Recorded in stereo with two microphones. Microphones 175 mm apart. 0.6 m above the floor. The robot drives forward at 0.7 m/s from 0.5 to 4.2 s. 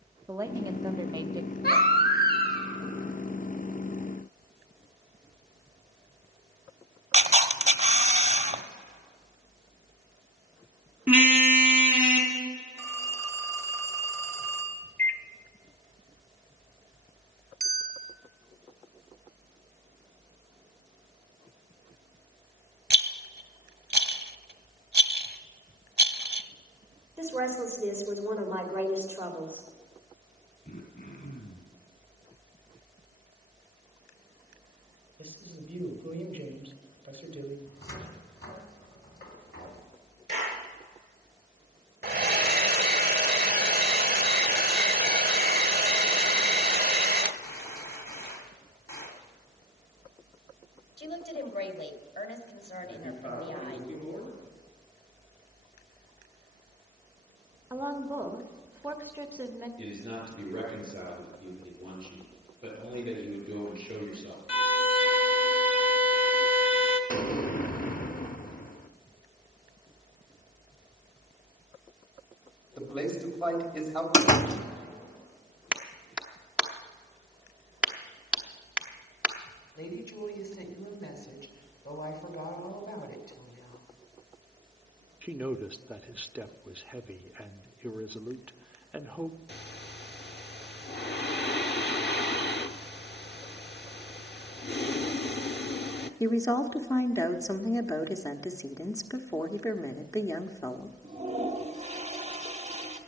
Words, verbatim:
The lightning and thunder made Dick... This restlessness was one of my greatest troubles. This is the view of William James, Doctor Dewey. She looked at him bravely, earnest concern in her friendly eye. Along both, fork strips of men... It is not to be reconciled with you in one sheet, but only that you would go and show yourself. The place to fight is outward. Lady Julia sent you a message, though I forgot all about it till now. She noticed that his step was heavy and irresolute, and hoped... He resolved to find out something about his antecedents before he permitted the young fellow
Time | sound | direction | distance
0.3 | a woman speaking | 20° right (ahead or behind) | 0.7 m
1.6 | a baby crying | 65° left (ahead or behind) | 3 m
7.1 | a camera shutter | 40° right (ahead or behind) | 0.7 m
11.1 | a car horn | 10° right (ahead or behind) | 3 m
12.8 | a phone ringing | 15° left (ahead or behind) | 2.5 m
15.0 | a microwave | 10° left (ahead or behind) | 0.6 m
17.6 | a bell | 50° right (ahead or behind) | 0.8 m
22.9 | a rattle | 75° right (ahead or behind) | 0.8 m
27.2 | a woman speaking | 15° right (ahead or behind) | 3 m
30.6 | throat clearing | 75° left (ahead or behind) | 3.5 m
35.2 | a man speaking | 35° right (ahead or behind) | 3 m
37.7 | a cupboard door | 75° left (ahead or behind) | 3 m
40.3 | a clap | 40° right (ahead or behind) | 7.5 m
42.0 | a hair dryer | 65° right (ahead or behind) | 0.7 m
47.4 | a gunshot | 70° left (ahead or behind) | 2.5 m
51.0 | a woman speaking | 65° left (ahead or behind) | 1.8 m
52.8 | a man speaking | 35° left (ahead or behind) | 7 m
57.7 | a woman speaking | 10° right (ahead or behind) | 1.3 m
59.8 | a man speaking | 25° right (ahead or behind) | 8.5 m
64.5 | a violin | 40° left (ahead or behind) | 1.2 m
67.1 | an explosion | 50° left (ahead or behind) | 0.9 m
72.8 | a man speaking | 5° left (ahead or behind) | 3.5 m
74.1 | a door slam | 45° left (ahead or behind) | 1.0 m
75.7 | a clap | 5° right (ahead or behind) | 0.9 m
79.8 | a woman speaking | 70° left (ahead or behind) | 3 m
85.2 | a man speaking | 5° right (ahead or behind) | 0.7 m
89.5 | breathing | 75° left (ahead or behind) | 0.7 m
96.2 | a woman speaking | 20° left (ahead or behind) | 0.9 m
101.0 | a toilet flushing | 40° right (ahead or behind) | 1.4 m